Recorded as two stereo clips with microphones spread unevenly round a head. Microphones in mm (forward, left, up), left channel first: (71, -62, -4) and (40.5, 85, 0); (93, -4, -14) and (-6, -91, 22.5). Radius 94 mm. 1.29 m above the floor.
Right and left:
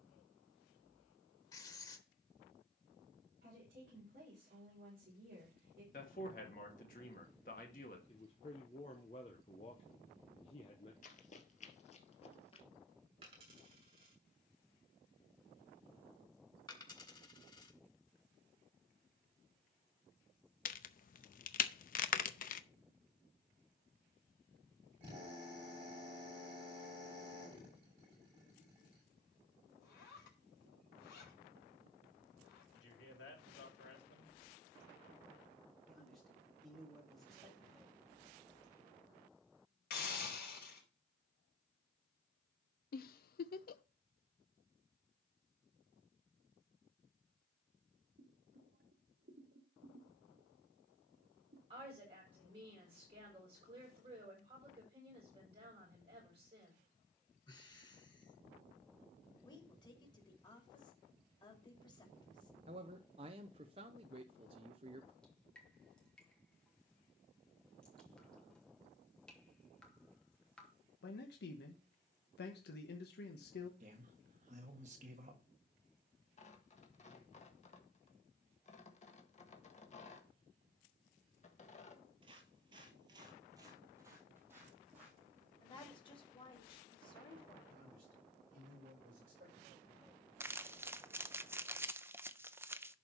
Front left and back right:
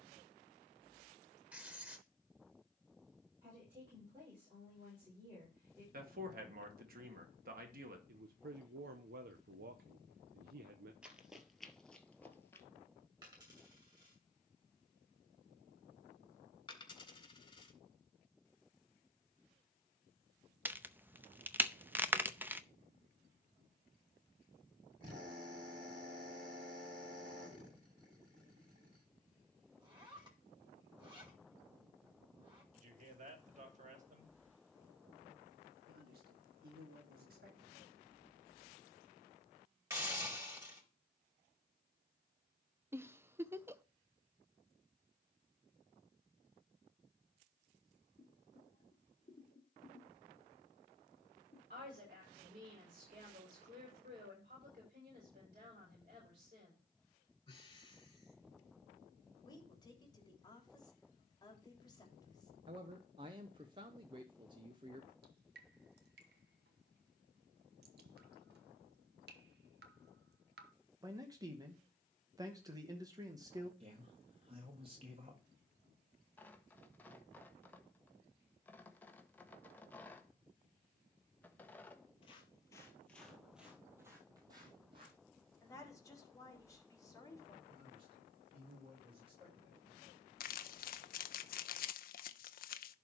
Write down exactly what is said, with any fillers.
That fort hat marked the dreamer, the idealist. It was pretty warm weather for walking, and he had met... Did you hear that, Doctor Aspen? He just knew what was expected. Isaac acting mean and scandalous clear through, and public opinion has been down on him ever since. We will take you to the office of the preceptress. However, I am profoundly grateful to you for your... By next evening, thanks to the industry and skill game, I almost gave up. And that is just why you should be sorry for him. I understood. He knew what was expected of him.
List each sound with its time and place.
1.5 s writing: 115° right, 1.0 m
3.4 s a woman speaking: 155° left, 5.5 m
5.9 s a man speaking: 130° right, 2.0 m
8.1 s a man speaking: 140° right, 0.7 m
11.0 s running footsteps: 70° right, 2.0 m; by 12.7 s 35° right, 1.9 m
13.2 s a dropped coin: 160° left, 2 m
16.7 s a dropped coin: 15° right, 4 m
20.6 s a crack: 75° right, 0.7 m
25.0 s a drill: 170° left, 6.5 m
29.8 s a zipper: 80° right, 3.5 m
32.7 s a man speaking: 110° right, 2.5 m
35.9 s a man speaking: 165° right, 3 m
39.9 s a hiss: 70° right, 4.5 m
42.9 s a giggle: 60° right, 0.6 m
48.2 s boiling: 100° left, 1.4 m
51.7 s a woman speaking: 165° left, 6.5 m
57.5 s breathing: 15° right, 3.5 m
59.4 s a woman speaking: 15° right, 3 m
62.7 s a man speaking: 155° left, 0.6 m
65.2 s dripping: 165° right, 0.9 m
71.0 s a man speaking: 75° right, 1.2 m
73.8 s a man speaking: 160° left, 1.6 m
76.4 s tearing paper: 35° right, 1.5 m
82.2 s footsteps: 95° left, 1.5 m; by 85.2 s straight behind, 2.5 m
85.6 s a woman speaking: 25° right, 3.5 m
87.7 s a man speaking: 155° left, 4 m
90.4 s crumpling: 25° left, 0.6 m